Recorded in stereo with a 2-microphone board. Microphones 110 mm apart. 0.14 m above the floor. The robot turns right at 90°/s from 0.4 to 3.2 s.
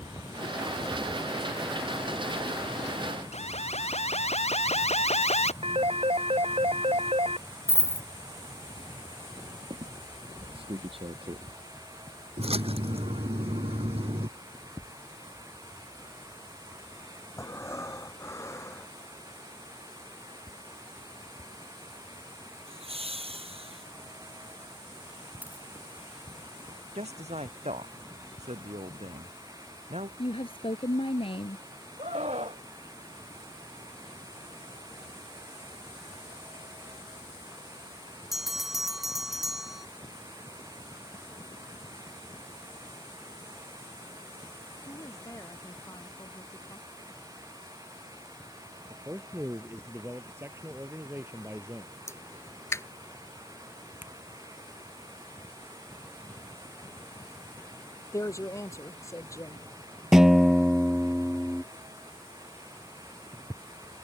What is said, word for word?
Sneaky chair too. Just as I thought, said the old dame. Now you have spoken my name. The first move is to develop a sectional organization by zone. There's your answer, said Jim.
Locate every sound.
3.3 s an alarm: 75° left (ahead or behind)
5.6 s a phone ringing: 60° right (ahead or behind)
7.7 s a dropped coin: 20° left (ahead or behind)
9.7 s a squeak: 55° right (ahead or behind)
12.4 s a splash: 65° right (ahead or behind)
17.4 s breathing: 25° left (ahead or behind)
22.7 s laughter: 60° right (ahead or behind)
25.4 s a dropped coin: 15° right (ahead or behind)
26.9 s a man speaking: 80° right
30.2 s a woman speaking: 55° left (ahead or behind)
32.0 s a scream: 75° right (ahead or behind)
38.3 s a bell: centre (ahead or behind)
44.9 s a woman speaking: 30° left (ahead or behind)
48.9 s a man speaking: 25° right (ahead or behind)
52.1 s a pop: 25° left (ahead or behind)
54.0 s a finger snap: 15° right (ahead or behind)
58.1 s a woman speaking: 25° left (ahead or behind)
60.1 s a guitar: 5° right (ahead or behind)